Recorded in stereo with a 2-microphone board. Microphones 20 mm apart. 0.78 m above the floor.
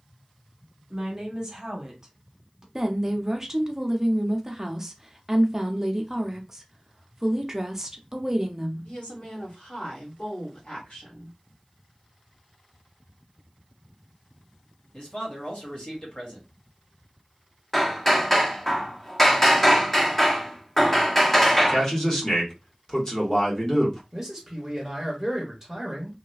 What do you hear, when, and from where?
0.9 s a woman speaking: 30° right (ahead or behind), 1.1 m
2.8 s a woman speaking: 20° right (ahead or behind), 0.6 m
8.8 s a woman speaking: 60° left (ahead or behind), 1.8 m
14.9 s a man speaking: 55° left (ahead or behind), 1.7 m
17.7 s hammering: 15° left (ahead or behind), 0.5 m
21.6 s a man speaking: 30° left (ahead or behind), 1.5 m
24.1 s a man speaking: 5° right (ahead or behind), 1.1 m